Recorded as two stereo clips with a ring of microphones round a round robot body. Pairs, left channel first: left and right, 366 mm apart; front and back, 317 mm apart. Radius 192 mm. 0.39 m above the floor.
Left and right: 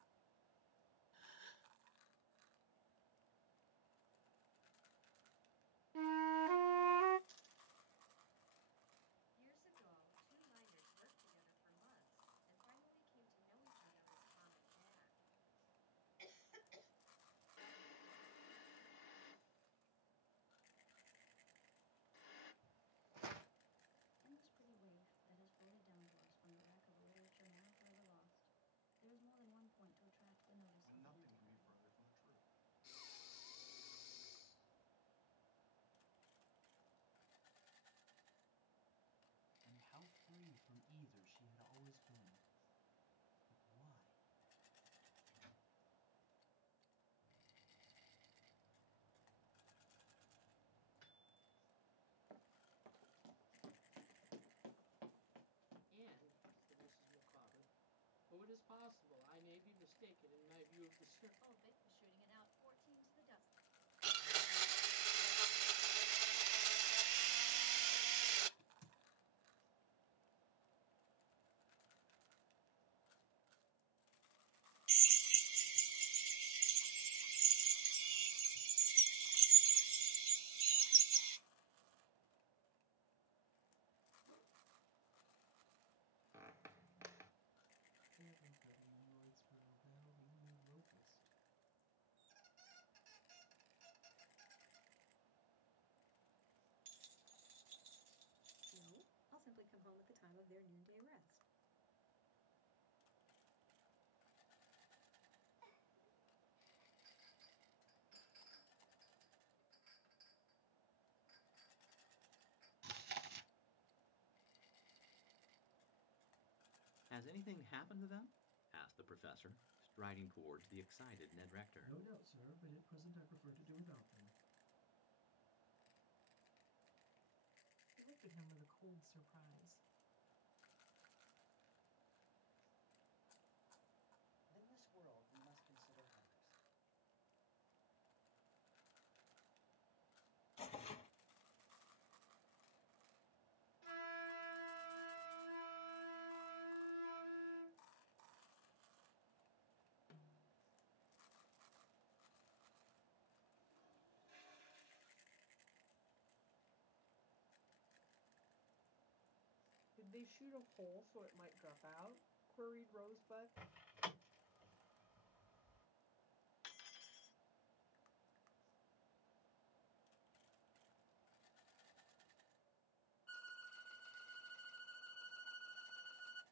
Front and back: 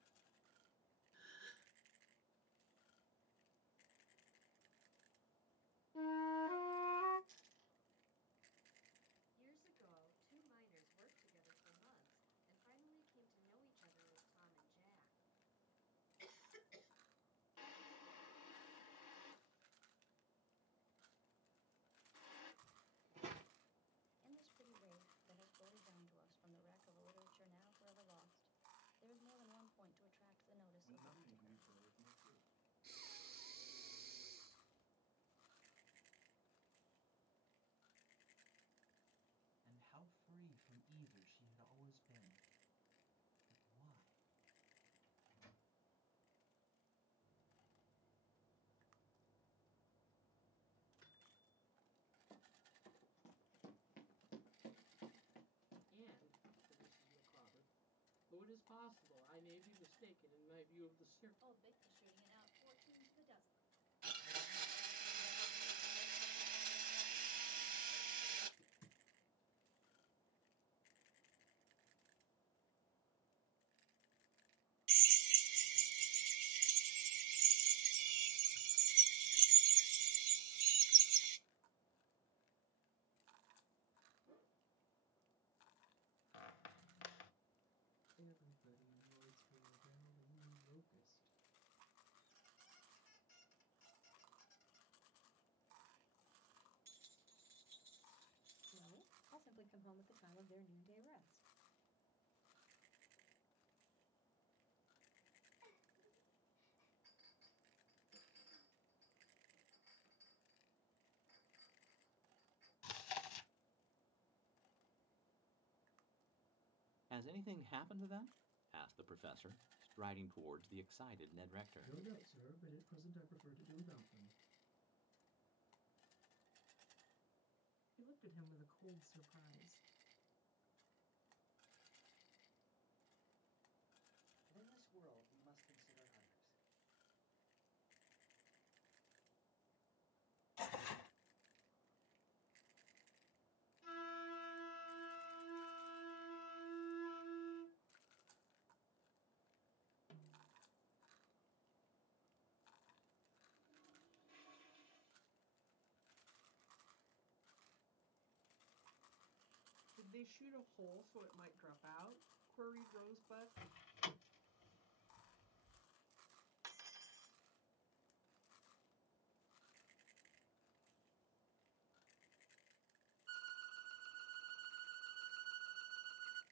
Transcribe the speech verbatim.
Years ago, two miners worked together for months and finally came to know each other as Tom and Jack. In this pretty lake that has floated down to us from the wreck of a literature now forever lost, there is more than one point to attract the notice of the obstacle. And how free from either she had always been. But why? And, said Missus Micawber, though it is possible I may be mistaken in my view of the circle. Oh, Vic was shooting it out fourteen to the dozen. Everybody waits for a velvety locust. No, I'll simply come home at the time of their noonday rest. Has anything happened to them? Asked the professor, striding towards the excited Ned Rector. No doubt, sir, but at present I prefer to do without them. He looked at him with a cold surprise. But in this world, we must consider others. Did they shoot a hole so it might drop out? Queried Rosebud.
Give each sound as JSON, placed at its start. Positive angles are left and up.
{"t": 1.1, "sound": "a gasp", "azimuth_deg": -65, "distance_m": 4.5}
{"t": 6.0, "sound": "a flute", "azimuth_deg": -75, "distance_m": 0.6}
{"t": 7.3, "sound": "a dropped coin", "azimuth_deg": -110, "distance_m": 2.5}
{"t": 9.4, "sound": "a woman speaking", "azimuth_deg": -90, "distance_m": 4.5}
{"t": 16.2, "sound": "a cough", "azimuth_deg": -65, "distance_m": 5.0}
{"t": 17.6, "sound": "a drawer", "azimuth_deg": 30, "distance_m": 1.2}
{"t": 22.6, "sound": "footsteps", "azimuth_deg": -105, "distance_m": 1.8}
{"t": 24.2, "sound": "a woman speaking", "azimuth_deg": 90, "distance_m": 1.4}
{"t": 30.8, "sound": "a man speaking", "azimuth_deg": -70, "distance_m": 3.5}
{"t": 32.8, "sound": "breathing", "azimuth_deg": 125, "distance_m": 0.9}
{"t": 39.6, "sound": "a man speaking", "azimuth_deg": -100, "distance_m": 4.0}
{"t": 45.0, "sound": "a microwave", "azimuth_deg": -80, "distance_m": 4.0}
{"t": 47.2, "sound": "a microwave", "azimuth_deg": -80, "distance_m": 4.5}
{"t": 52.3, "sound": "running footsteps", "azimuth_deg": -85, "distance_m": 0.6}
{"t": 55.9, "sound": "a woman speaking", "azimuth_deg": -75, "distance_m": 4.5}
{"t": 61.4, "sound": "a woman speaking", "azimuth_deg": -110, "distance_m": 1.9}
{"t": 64.0, "sound": "a blender", "azimuth_deg": -110, "distance_m": 0.6}
{"t": 68.6, "sound": "a crack", "azimuth_deg": -55, "distance_m": 4.0}
{"t": 74.9, "sound": "a drill", "azimuth_deg": -145, "distance_m": 0.9}
{"t": 84.2, "sound": "a whoosh", "azimuth_deg": -95, "distance_m": 2.0}
{"t": 86.3, "sound": "a squeak", "azimuth_deg": -5, "distance_m": 0.7}
{"t": 88.2, "sound": "a woman speaking", "azimuth_deg": -50, "distance_m": 3.0}
{"t": 92.2, "sound": "a squeak", "azimuth_deg": -60, "distance_m": 0.9}
{"t": 96.8, "sound": "keys jangling", "azimuth_deg": -95, "distance_m": 2.5}
{"t": 98.7, "sound": "a woman speaking", "azimuth_deg": -55, "distance_m": 1.4}
{"t": 105.6, "sound": "a giggle", "azimuth_deg": -50, "distance_m": 2.5}
{"t": 107.0, "sound": "a clink", "azimuth_deg": -100, "distance_m": 4.5}
{"t": 112.8, "sound": "chewing", "azimuth_deg": -25, "distance_m": 0.6}
{"t": 117.1, "sound": "a man speaking", "azimuth_deg": 120, "distance_m": 0.9}
{"t": 121.8, "sound": "a man speaking", "azimuth_deg": -50, "distance_m": 3.5}
{"t": 128.0, "sound": "a woman speaking", "azimuth_deg": -50, "distance_m": 3.0}
{"t": 134.5, "sound": "a man speaking", "azimuth_deg": -90, "distance_m": 3.5}
{"t": 140.6, "sound": "tearing paper", "azimuth_deg": 15, "distance_m": 0.6}
{"t": 143.8, "sound": "a flute", "azimuth_deg": -65, "distance_m": 4.5}
{"t": 150.1, "sound": "a snare drum", "azimuth_deg": 50, "distance_m": 1.3}
{"t": 153.6, "sound": "a toilet flushing", "azimuth_deg": -95, "distance_m": 4.5}
{"t": 160.0, "sound": "a woman speaking", "azimuth_deg": -175, "distance_m": 1.2}
{"t": 163.6, "sound": "a door slam", "azimuth_deg": -5, "distance_m": 1.9}
{"t": 166.6, "sound": "cutlery clinking", "azimuth_deg": 105, "distance_m": 0.7}
{"t": 173.3, "sound": "a violin", "azimuth_deg": 175, "distance_m": 0.7}